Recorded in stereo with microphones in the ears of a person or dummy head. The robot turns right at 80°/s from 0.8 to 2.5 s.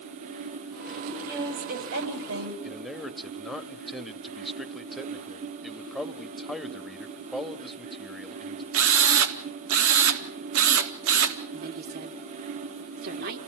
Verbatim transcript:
Use, if anything. In a narrative not intended to be strictly technical, it would probably tire the reader to follow this material into... And then he said, Sir Knight,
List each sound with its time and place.
1.1 s a woman speaking: 170° left, 7.5 m; by 2.5 s 75° right, 7.5 m
2.6 s a man speaking: 5° right (ahead or behind), 1.7 m
8.7 s a drill: 70° right (ahead or behind), 3.5 m
11.5 s a woman speaking: 60° right (ahead or behind), 3 m